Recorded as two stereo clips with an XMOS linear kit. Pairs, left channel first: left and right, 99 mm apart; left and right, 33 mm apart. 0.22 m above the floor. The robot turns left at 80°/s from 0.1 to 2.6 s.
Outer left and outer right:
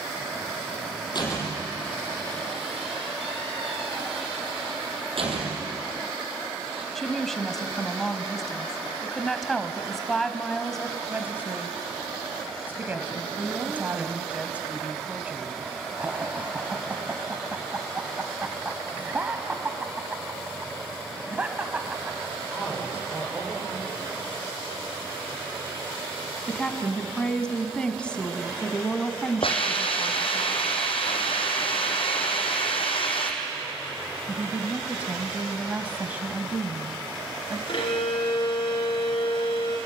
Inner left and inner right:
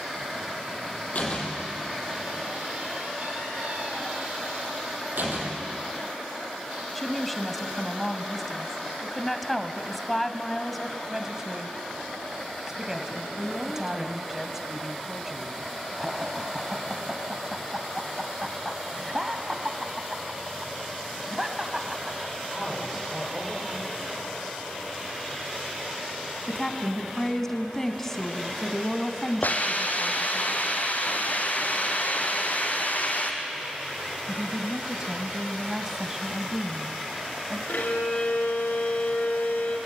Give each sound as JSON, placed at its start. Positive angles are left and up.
{"t": 1.1, "sound": "a door slam", "side_deg": 50, "distance_m": 5.0}
{"t": 7.0, "sound": "a woman speaking", "side_deg": 5, "distance_m": 1.3}
{"t": 11.1, "sound": "a woman speaking", "side_deg": -20, "distance_m": 1.4}
{"t": 13.3, "sound": "a woman speaking", "side_deg": -15, "distance_m": 1.5}
{"t": 16.0, "sound": "laughter", "side_deg": -15, "distance_m": 1.2}
{"t": 22.5, "sound": "a woman speaking", "side_deg": -15, "distance_m": 9.0}
{"t": 26.5, "sound": "a woman speaking", "side_deg": 10, "distance_m": 1.8}
{"t": 29.4, "sound": "a hiss", "side_deg": 60, "distance_m": 2.5}
{"t": 34.3, "sound": "a woman speaking", "side_deg": -20, "distance_m": 1.0}
{"t": 37.7, "sound": "a violin", "side_deg": 60, "distance_m": 3.0}